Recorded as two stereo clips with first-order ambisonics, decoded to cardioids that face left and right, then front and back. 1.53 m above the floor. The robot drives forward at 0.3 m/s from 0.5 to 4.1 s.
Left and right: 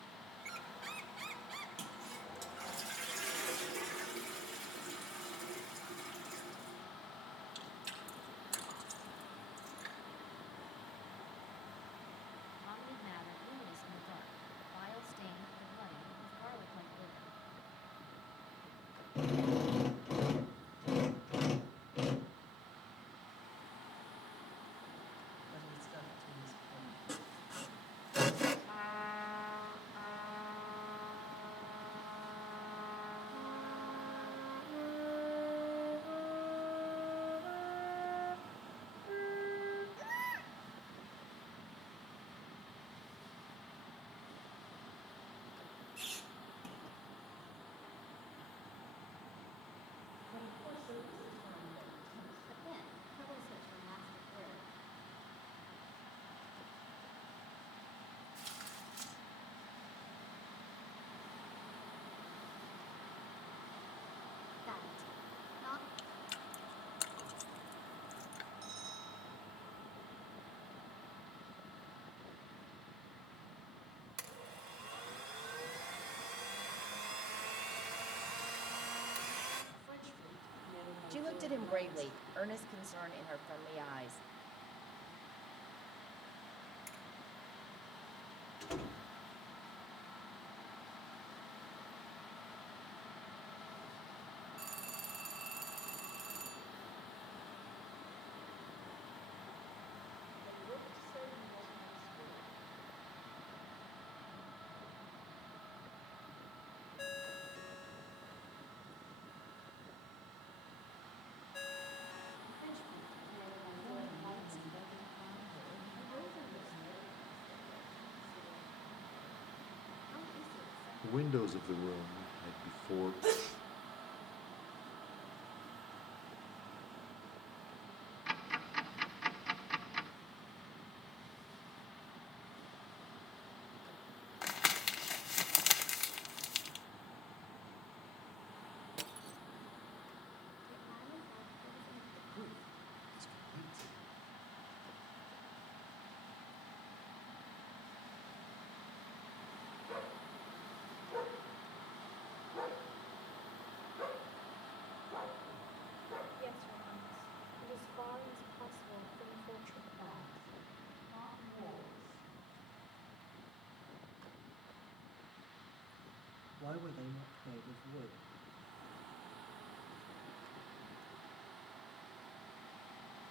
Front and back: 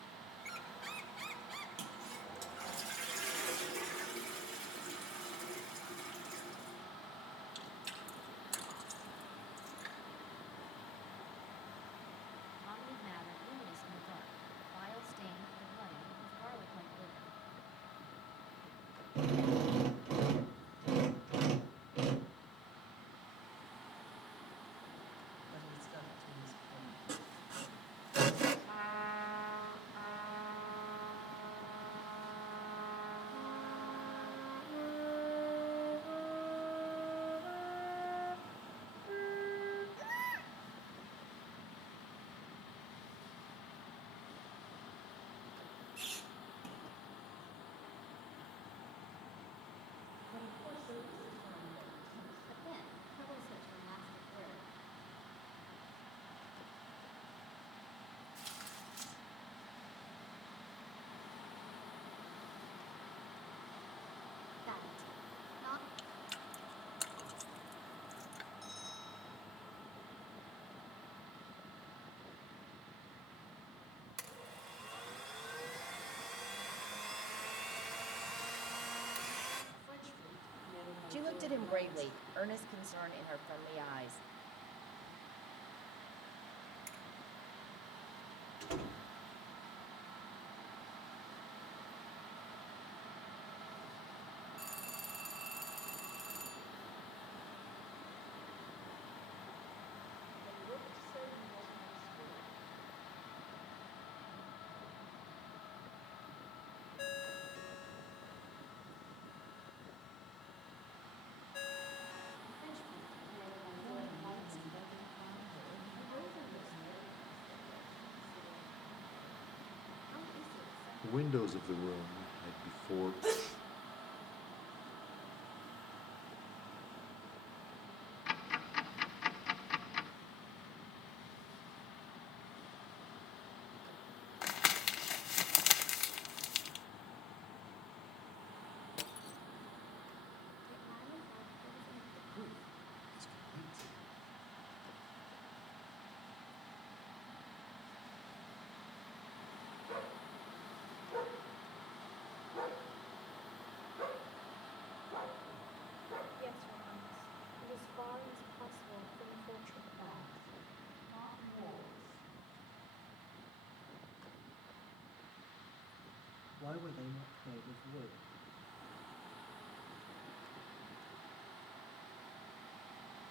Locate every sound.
0.4 s a squeak: 130° right, 1.7 m; by 1.7 s 140° right, 1.9 m
1.8 s a toilet flushing: 145° right, 1.5 m; by 6.8 s 155° right, 2 m
7.5 s chewing: 145° right, 6 m
12.6 s a woman speaking: 80° left, 0.8 m
19.1 s a drill: 155° left, 0.5 m
25.5 s a woman speaking: straight behind, 6.5 m
27.1 s sawing: straight behind, 0.9 m
28.7 s a trumpet: 155° left, 3 m
33.3 s a flute: 150° right, 1.3 m
40.0 s a baby crying: 150° right, 1.5 m
46.0 s a squeak: 155° right, 1.7 m
50.3 s a woman speaking: 130° right, 7 m
52.5 s a woman speaking: 165° right, 7 m
58.4 s tearing paper: 140° right, 6.5 m
64.7 s a woman speaking: 165° left, 3 m
66.0 s chewing: 95° left, 0.8 m
68.6 s a bell: 105° right, 2 m
74.2 s a blender: 135° right, 5 m
79.7 s a woman speaking: 120° right, 2.5 m
81.1 s a woman speaking: 160° right, 0.7 m
86.9 s a finger snap: 175° left, 6 m
88.6 s a door slam: 175° left, 3 m
94.6 s a phone ringing: 110° right, 0.7 m
100.4 s a woman speaking: 145° right, 8 m
107.0 s a ringtone: 25° left, 0.6 m
112.5 s a woman speaking: 120° right, 10 m
113.8 s a woman speaking: 155° left, 2 m
116.0 s a woman speaking: 175° right, 8.5 m
121.0 s a man speaking: 60° left, 0.6 m
123.2 s a sneeze: 110° right, 0.9 m
128.3 s ticking: 20° right, 0.8 m
134.4 s crumpling: 35° left, 0.7 m
139.0 s crushing: 30° right, 0.6 m
140.7 s a woman speaking: 135° left, 1.1 m
142.1 s a man speaking: 135° right, 2 m
143.8 s a microwave: 135° right, 2.5 m
149.9 s a dog barking: 170° right, 3.5 m
156.4 s a woman speaking: 140° right, 5 m
160.0 s a woman speaking: 150° right, 7.5 m
166.6 s a man speaking: 110° right, 1.4 m